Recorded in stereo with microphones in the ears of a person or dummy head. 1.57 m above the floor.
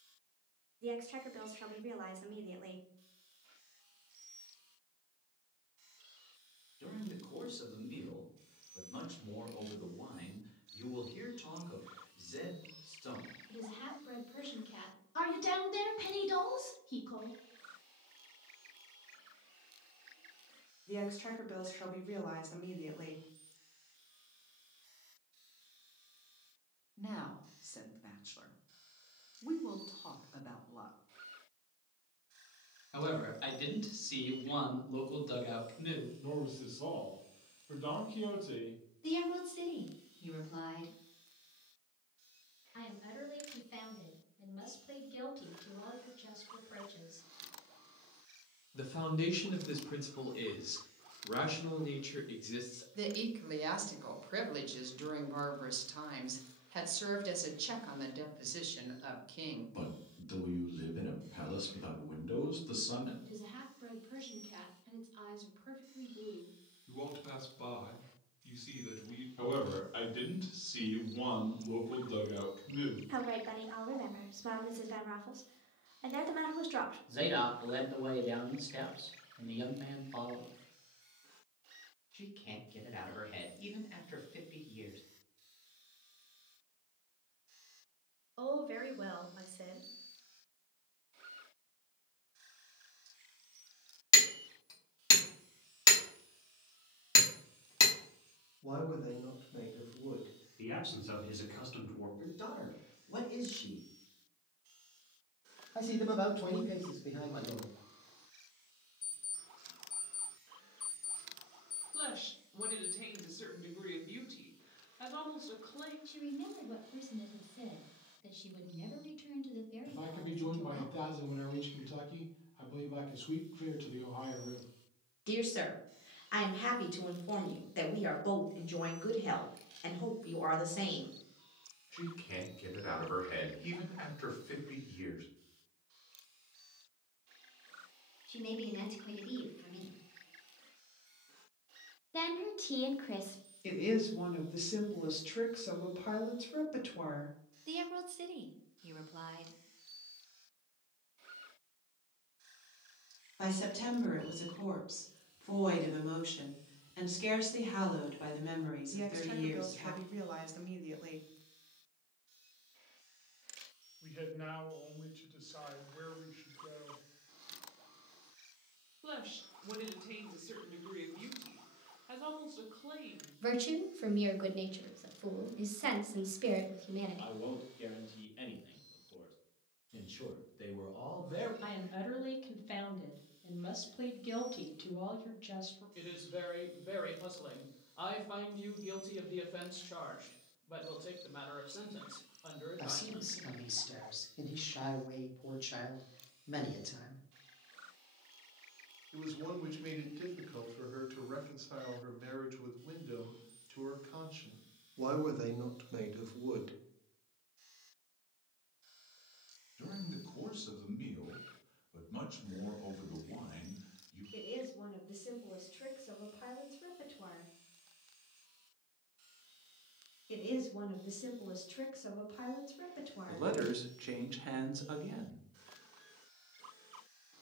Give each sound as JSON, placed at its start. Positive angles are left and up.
{"t": 0.8, "sound": "a woman speaking", "side_deg": -55, "distance_m": 0.6}
{"t": 6.8, "sound": "a man speaking", "side_deg": 70, "distance_m": 1.4}
{"t": 13.5, "sound": "a woman speaking", "side_deg": 35, "distance_m": 1.0}
{"t": 15.2, "sound": "a woman speaking", "side_deg": 50, "distance_m": 0.7}
{"t": 20.9, "sound": "a woman speaking", "side_deg": 20, "distance_m": 0.8}
{"t": 27.0, "sound": "a woman speaking", "side_deg": 15, "distance_m": 0.7}
{"t": 32.9, "sound": "a man speaking", "side_deg": 65, "distance_m": 1.4}
{"t": 36.2, "sound": "a man speaking", "side_deg": 35, "distance_m": 1.1}
{"t": 39.0, "sound": "a woman speaking", "side_deg": 75, "distance_m": 1.5}
{"t": 42.7, "sound": "a woman speaking", "side_deg": 65, "distance_m": 1.6}
{"t": 48.7, "sound": "a man speaking", "side_deg": 60, "distance_m": 0.5}
{"t": 53.0, "sound": "a woman speaking", "side_deg": -55, "distance_m": 0.6}
{"t": 59.7, "sound": "a man speaking", "side_deg": 80, "distance_m": 1.4}
{"t": 63.2, "sound": "a woman speaking", "side_deg": -25, "distance_m": 0.8}
{"t": 66.9, "sound": "a man speaking", "side_deg": 65, "distance_m": 1.6}
{"t": 69.4, "sound": "a man speaking", "side_deg": 45, "distance_m": 1.2}
{"t": 73.1, "sound": "a woman speaking", "side_deg": -65, "distance_m": 0.6}
{"t": 77.1, "sound": "a man speaking", "side_deg": -10, "distance_m": 1.1}
{"t": 82.1, "sound": "a man speaking", "side_deg": 45, "distance_m": 1.2}
{"t": 88.4, "sound": "a woman speaking", "side_deg": -55, "distance_m": 0.7}
{"t": 94.1, "sound": "hammering", "side_deg": 25, "distance_m": 0.7}
{"t": 98.6, "sound": "a man speaking", "side_deg": 55, "distance_m": 1.4}
{"t": 100.6, "sound": "a man speaking", "side_deg": 45, "distance_m": 1.3}
{"t": 102.2, "sound": "a man speaking", "side_deg": 80, "distance_m": 1.3}
{"t": 105.8, "sound": "a man speaking", "side_deg": 15, "distance_m": 0.7}
{"t": 109.0, "sound": "an alarm clock", "side_deg": 60, "distance_m": 1.3}
{"t": 111.9, "sound": "a woman speaking", "side_deg": 20, "distance_m": 0.8}
{"t": 116.0, "sound": "a woman speaking", "side_deg": 50, "distance_m": 1.1}
{"t": 119.9, "sound": "a man speaking", "side_deg": 30, "distance_m": 0.9}
{"t": 125.3, "sound": "a woman speaking", "side_deg": 55, "distance_m": 0.8}
{"t": 131.9, "sound": "a man speaking", "side_deg": 70, "distance_m": 1.3}
{"t": 138.3, "sound": "a woman speaking", "side_deg": 55, "distance_m": 1.2}
{"t": 142.1, "sound": "a woman speaking", "side_deg": 15, "distance_m": 0.5}
{"t": 143.6, "sound": "a woman speaking", "side_deg": 45, "distance_m": 1.1}
{"t": 147.7, "sound": "a woman speaking", "side_deg": -40, "distance_m": 0.5}
{"t": 153.4, "sound": "a woman speaking", "side_deg": 45, "distance_m": 1.2}
{"t": 158.9, "sound": "a woman speaking", "side_deg": -60, "distance_m": 0.7}
{"t": 164.0, "sound": "a man speaking", "side_deg": 0, "distance_m": 0.6}
{"t": 169.0, "sound": "a woman speaking", "side_deg": -40, "distance_m": 0.5}
{"t": 173.4, "sound": "a woman speaking", "side_deg": -75, "distance_m": 0.7}
{"t": 177.2, "sound": "a man speaking", "side_deg": 45, "distance_m": 1.1}
{"t": 179.9, "sound": "a man speaking", "side_deg": 70, "distance_m": 1.6}
{"t": 181.6, "sound": "a woman speaking", "side_deg": 45, "distance_m": 0.7}
{"t": 185.9, "sound": "a woman speaking", "side_deg": 10, "distance_m": 0.5}
{"t": 192.8, "sound": "a man speaking", "side_deg": 60, "distance_m": 0.9}
{"t": 199.1, "sound": "a man speaking", "side_deg": -80, "distance_m": 0.8}
{"t": 205.0, "sound": "a man speaking", "side_deg": -75, "distance_m": 0.5}
{"t": 209.8, "sound": "a man speaking", "side_deg": 70, "distance_m": 1.5}
{"t": 214.3, "sound": "a woman speaking", "side_deg": 40, "distance_m": 0.7}
{"t": 220.3, "sound": "a woman speaking", "side_deg": 75, "distance_m": 0.9}
{"t": 223.3, "sound": "a man speaking", "side_deg": -70, "distance_m": 0.6}